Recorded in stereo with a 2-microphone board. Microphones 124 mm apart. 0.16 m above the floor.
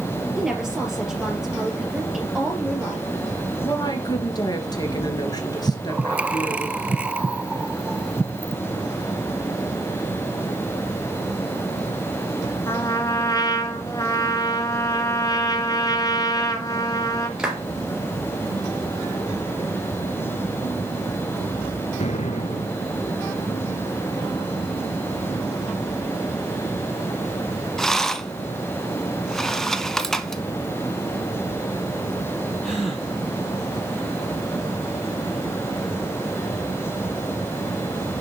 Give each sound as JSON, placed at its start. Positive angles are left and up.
{"t": 0.4, "sound": "a woman speaking", "side_deg": -5, "distance_m": 3.5}
{"t": 3.6, "sound": "a woman speaking", "side_deg": 35, "distance_m": 2.5}
{"t": 5.7, "sound": "breathing", "side_deg": -10, "distance_m": 0.5}
{"t": 12.7, "sound": "a trumpet", "side_deg": 30, "distance_m": 2.5}
{"t": 17.4, "sound": "a clap", "side_deg": -5, "distance_m": 3.5}
{"t": 22.0, "sound": "an explosion", "side_deg": 65, "distance_m": 1.2}
{"t": 27.8, "sound": "a rattle", "side_deg": 5, "distance_m": 1.0}
{"t": 32.6, "sound": "a gasp", "side_deg": 0, "distance_m": 5.0}